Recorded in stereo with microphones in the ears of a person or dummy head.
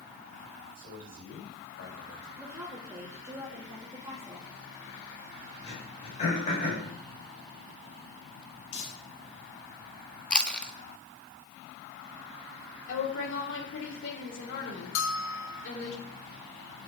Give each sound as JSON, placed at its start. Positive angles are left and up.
{"t": 0.8, "sound": "a man speaking", "side_deg": 90, "distance_m": 4.5}
{"t": 2.4, "sound": "a woman speaking", "side_deg": -20, "distance_m": 3.0}
{"t": 5.6, "sound": "throat clearing", "side_deg": 40, "distance_m": 5.5}
{"t": 8.7, "sound": "crumpling", "side_deg": 75, "distance_m": 6.0}
{"t": 10.3, "sound": "chewing", "side_deg": 5, "distance_m": 0.9}
{"t": 12.9, "sound": "a woman speaking", "side_deg": 70, "distance_m": 3.0}
{"t": 14.9, "sound": "a bell", "side_deg": 70, "distance_m": 1.3}